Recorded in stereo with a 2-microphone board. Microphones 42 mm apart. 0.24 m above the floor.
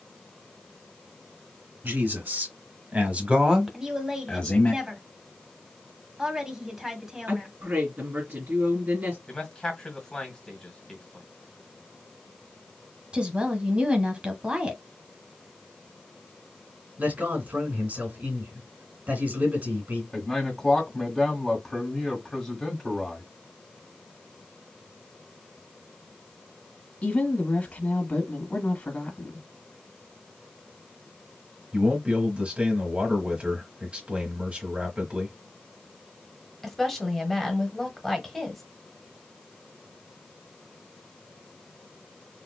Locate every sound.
1.8 s a man speaking: 60° right (ahead or behind), 2 m; by 4.7 s 35° left (ahead or behind), 1.2 m
3.7 s a woman speaking: 15° right (ahead or behind), 1.5 m
7.3 s a woman speaking: 60° right (ahead or behind), 2 m
9.3 s a man speaking: 15° left (ahead or behind), 1.7 m
13.1 s a woman speaking: 30° right (ahead or behind), 1.1 m
17.0 s a man speaking: 45° right (ahead or behind), 2.5 m
20.1 s a man speaking: 5° left (ahead or behind), 1.3 m
27.0 s a woman speaking: 35° left (ahead or behind), 1.6 m
31.7 s a man speaking: 35° right (ahead or behind), 1.4 m
36.6 s a woman speaking: 5° left (ahead or behind), 1.1 m